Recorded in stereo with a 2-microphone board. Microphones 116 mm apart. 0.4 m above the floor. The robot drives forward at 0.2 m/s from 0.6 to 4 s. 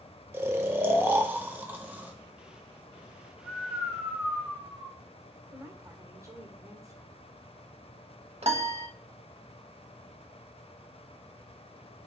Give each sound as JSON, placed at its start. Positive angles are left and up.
{"t": 0.3, "sound": "snoring", "side_deg": -20, "distance_m": 0.6}
{"t": 5.5, "sound": "a woman speaking", "side_deg": -25, "distance_m": 0.9}
{"t": 8.4, "sound": "a piano", "side_deg": -60, "distance_m": 0.6}